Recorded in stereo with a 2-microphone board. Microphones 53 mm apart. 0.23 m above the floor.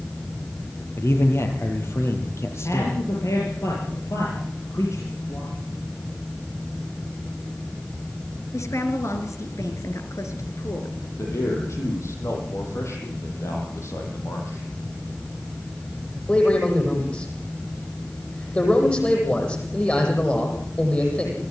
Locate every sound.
1.0 s a man speaking: 60° left (ahead or behind), 5.5 m
2.6 s a man speaking: 75° left (ahead or behind), 6 m
8.5 s a woman speaking: 70° left (ahead or behind), 4 m
11.2 s a man speaking: 65° left (ahead or behind), 9.5 m
16.3 s a man speaking: 25° left (ahead or behind), 9 m